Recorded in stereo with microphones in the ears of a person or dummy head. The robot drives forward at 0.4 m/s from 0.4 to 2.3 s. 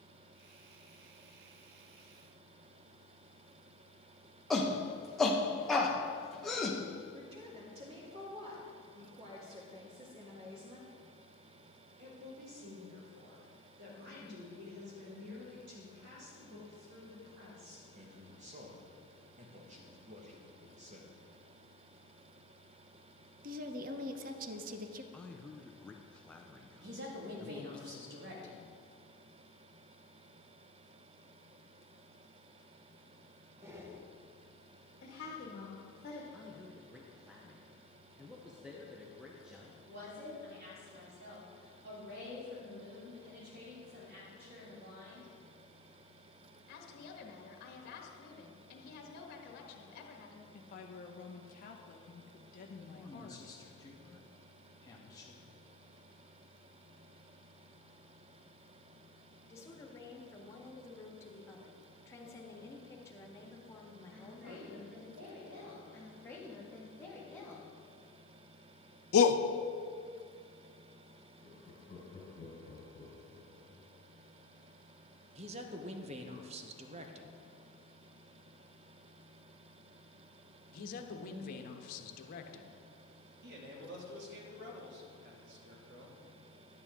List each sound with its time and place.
4.5 s a shout: 5° left (ahead or behind), 1.1 m
7.1 s a woman speaking: 40° right (ahead or behind), 1.8 m
12.0 s a woman speaking: 50° right (ahead or behind), 3 m
17.9 s a man speaking: 30° right (ahead or behind), 1.4 m
23.4 s a woman speaking: 50° right (ahead or behind), 0.7 m
25.1 s a man speaking: 5° left (ahead or behind), 0.5 m
26.8 s a man speaking: 55° right (ahead or behind), 1.9 m
33.6 s breathing: 20° right (ahead or behind), 1.0 m
35.0 s a woman speaking: 60° left (ahead or behind), 1.8 m
36.3 s a man speaking: centre (ahead or behind), 0.8 m
39.9 s a woman speaking: 45° right (ahead or behind), 3 m
46.7 s a woman speaking: 55° left (ahead or behind), 1.2 m
50.5 s a woman speaking: 45° left (ahead or behind), 1.1 m
52.8 s a man speaking: 20° left (ahead or behind), 1.4 m
59.5 s a woman speaking: 15° left (ahead or behind), 1.5 m
64.1 s a woman speaking: 55° right (ahead or behind), 3 m
65.9 s a woman speaking: 15° left (ahead or behind), 1.9 m
69.1 s a shout: 75° left (ahead or behind), 0.7 m
71.4 s laughter: 45° left (ahead or behind), 4 m
75.3 s a man speaking: 40° right (ahead or behind), 0.8 m
80.7 s a man speaking: 50° left (ahead or behind), 1.1 m
83.4 s a man speaking: 70° right (ahead or behind), 2 m